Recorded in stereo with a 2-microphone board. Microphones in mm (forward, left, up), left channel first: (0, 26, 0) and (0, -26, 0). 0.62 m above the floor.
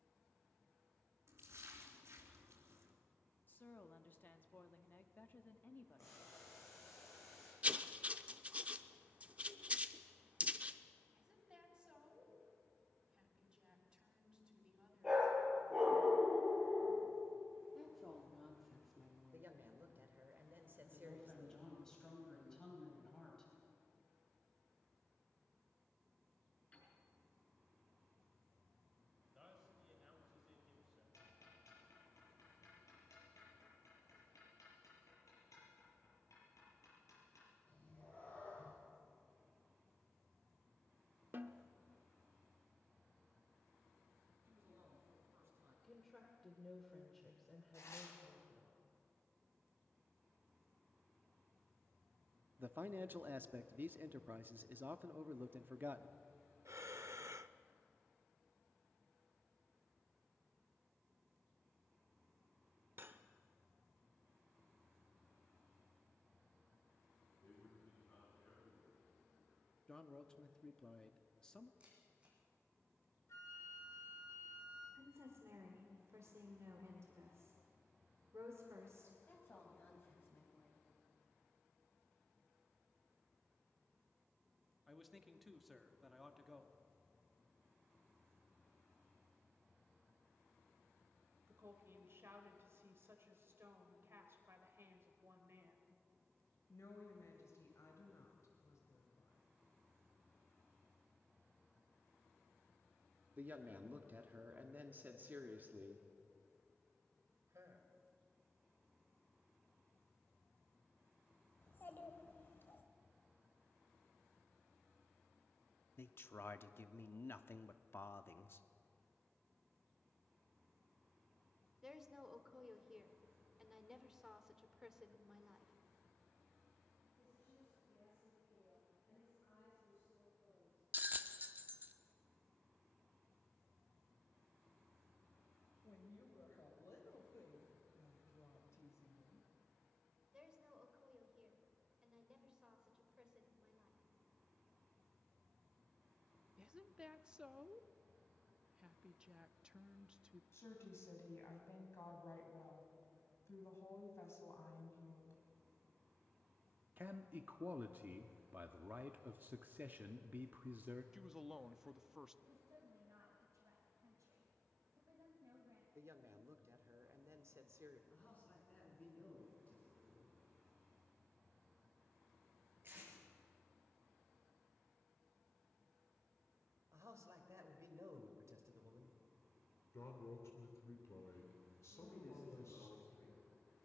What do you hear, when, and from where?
1.3 s a splash: 60° right (ahead or behind), 3 m
3.5 s a woman speaking: 35° left (ahead or behind), 1.1 m
6.0 s boiling: 80° left, 6 m
7.6 s writing: 25° right (ahead or behind), 0.7 m
11.1 s a woman speaking: 15° right (ahead or behind), 3 m
15.0 s a dog barking: 10° right (ahead or behind), 6 m
17.7 s a woman speaking: 5° right (ahead or behind), 1.6 m
19.3 s a woman speaking: 40° right (ahead or behind), 2 m
20.8 s a woman speaking: 10° left (ahead or behind), 4.5 m
26.7 s a piano: 25° left (ahead or behind), 7.5 m
29.3 s a man speaking: 10° right (ahead or behind), 2.5 m
31.1 s ticking: 80° left, 6.5 m
37.7 s a cat meowing: 30° left (ahead or behind), 6 m
41.3 s a snare drum: 45° right (ahead or behind), 0.8 m
44.5 s a man speaking: 50° right (ahead or behind), 6.5 m
45.8 s a woman speaking: 5° left (ahead or behind), 1.8 m
47.7 s tearing paper: 65° left (ahead or behind), 3 m
52.6 s a man speaking: 40° right (ahead or behind), 0.7 m
56.6 s breathing: 65° right (ahead or behind), 0.5 m
63.0 s cutlery clinking: 45° right (ahead or behind), 0.9 m
67.4 s a man speaking: 40° left (ahead or behind), 6 m
69.9 s a man speaking: 15° left (ahead or behind), 0.9 m
71.8 s a camera shutter: 20° right (ahead or behind), 5 m
73.3 s a flute: 70° left (ahead or behind), 4 m
75.0 s a woman speaking: 65° right (ahead or behind), 2 m
79.2 s a woman speaking: 45° left (ahead or behind), 5 m
84.9 s a man speaking: 5° right (ahead or behind), 1.3 m
91.5 s a woman speaking: 50° right (ahead or behind), 3 m
96.7 s a woman speaking: 70° left (ahead or behind), 2.5 m
103.4 s a woman speaking: 40° right (ahead or behind), 1.4 m
107.5 s a man speaking: 65° right (ahead or behind), 3 m
111.6 s a child speaking: 45° left (ahead or behind), 2 m
116.0 s a man speaking: 45° left (ahead or behind), 0.8 m
121.8 s a woman speaking: 10° right (ahead or behind), 1.5 m
127.2 s a woman speaking: 55° left (ahead or behind), 7 m
130.9 s a bell: 40° right (ahead or behind), 1.0 m
135.8 s a woman speaking: 65° left (ahead or behind), 3 m
140.3 s a woman speaking: 15° right (ahead or behind), 2.5 m
146.6 s a woman speaking: 20° right (ahead or behind), 0.6 m
150.5 s a woman speaking: 60° left (ahead or behind), 3.5 m
157.0 s a man speaking: 40° right (ahead or behind), 0.8 m
161.1 s a man speaking: 10° right (ahead or behind), 0.6 m
162.4 s a woman speaking: 80° right, 3.5 m
165.9 s a woman speaking: 60° right (ahead or behind), 1.4 m
168.1 s a man speaking: 30° left (ahead or behind), 6.5 m
172.8 s tape being pulled: 40° right (ahead or behind), 5.5 m
176.9 s a man speaking: 70° right (ahead or behind), 2.5 m
179.9 s a man speaking: 65° left (ahead or behind), 2.5 m
181.9 s a man speaking: 80° left, 9 m